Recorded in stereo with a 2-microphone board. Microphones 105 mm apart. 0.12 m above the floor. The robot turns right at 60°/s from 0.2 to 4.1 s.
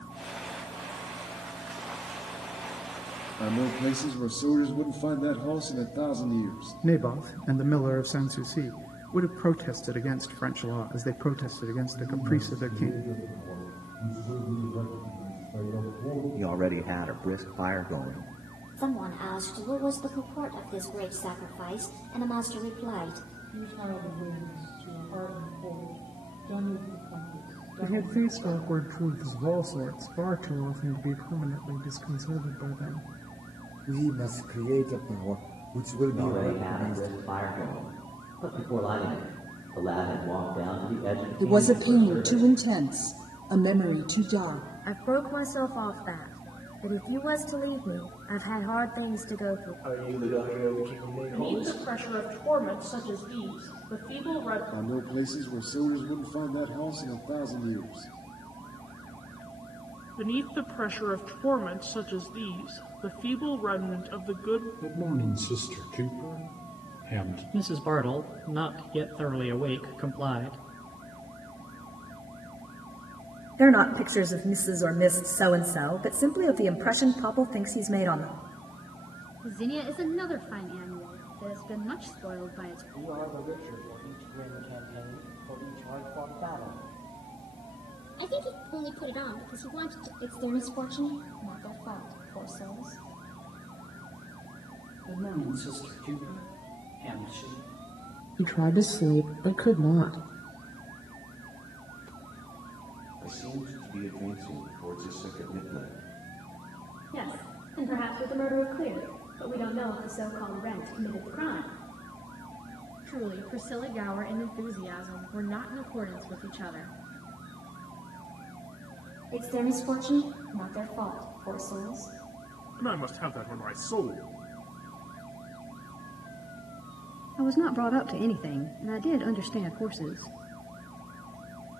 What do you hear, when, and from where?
3.4 s a man speaking: 30° left, 2.5 m; by 6.7 s 70° left, 2.5 m
6.8 s a man speaking: 25° left (ahead or behind), 1.2 m
11.9 s a man speaking: 45° left (ahead or behind), 8 m
16.4 s a man speaking: 30° right (ahead or behind), 1.6 m
18.8 s a woman speaking: 15° left (ahead or behind), 3.5 m
23.5 s a woman speaking: 65° right (ahead or behind), 7.5 m
27.8 s a woman speaking: 30° right (ahead or behind), 1.5 m
33.9 s a man speaking: 25° right (ahead or behind), 2.5 m
36.1 s a man speaking: centre (ahead or behind), 6 m
41.4 s a woman speaking: 40° right (ahead or behind), 1.9 m
44.9 s a woman speaking: 25° left (ahead or behind), 1.4 m
49.8 s a man speaking: 15° right (ahead or behind), 6.5 m
51.3 s a woman speaking: 20° left (ahead or behind), 8 m
54.7 s a man speaking: 50° left (ahead or behind), 2.5 m
60.2 s a woman speaking: 15° left (ahead or behind), 1.1 m
64.8 s a man speaking: 10° left (ahead or behind), 2.5 m
67.5 s a man speaking: 5° right (ahead or behind), 1.4 m
73.6 s a woman speaking: 25° right (ahead or behind), 1.7 m
79.4 s a woman speaking: 5° left (ahead or behind), 1.2 m
82.9 s a man speaking: 70° right (ahead or behind), 6.5 m
88.2 s a woman speaking: 45° left (ahead or behind), 1.6 m
90.2 s a woman speaking: 45° left (ahead or behind), 4 m
95.1 s a man speaking: 20° right (ahead or behind), 9.5 m
98.4 s a woman speaking: 35° left (ahead or behind), 1.6 m
103.2 s a man speaking: 15° right (ahead or behind), 7.5 m
107.1 s a woman speaking: 20° left (ahead or behind), 6 m
113.1 s a woman speaking: 15° right (ahead or behind), 2 m
119.3 s a woman speaking: 35° right (ahead or behind), 7.5 m
122.8 s a man speaking: 25° left (ahead or behind), 1.2 m
127.4 s a woman speaking: 15° left (ahead or behind), 1.1 m